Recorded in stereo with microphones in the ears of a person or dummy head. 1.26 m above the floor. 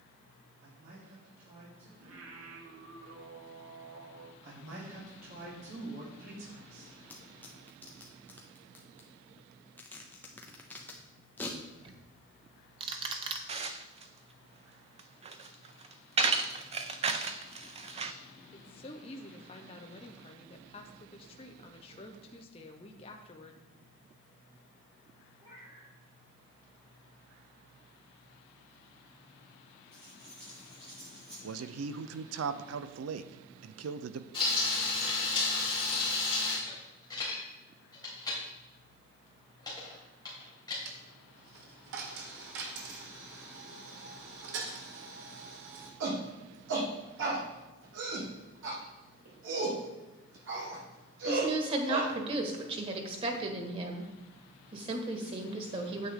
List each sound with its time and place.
0.6 s a man speaking: 65° right (ahead or behind), 3.5 m
2.0 s singing: 80° right, 1.8 m
4.4 s a man speaking: 70° right (ahead or behind), 3 m
7.1 s tearing paper: 5° left (ahead or behind), 1.1 m
11.8 s ticking: 30° right (ahead or behind), 0.9 m
13.5 s dishes clattering: 35° right (ahead or behind), 0.6 m
18.5 s a woman speaking: 25° left (ahead or behind), 0.7 m
25.4 s a cat meowing: 30° right (ahead or behind), 3.5 m
29.9 s keys jangling: 35° right (ahead or behind), 4 m
31.4 s a man speaking: 80° right, 0.6 m
34.3 s frying: 25° left (ahead or behind), 3.5 m
36.7 s a dropped coin: 20° left (ahead or behind), 3 m
40.9 s a dropped coin: 65° right (ahead or behind), 1.6 m
46.0 s a shout: 75° right (ahead or behind), 4 m
51.2 s a woman speaking: 30° right (ahead or behind), 1.7 m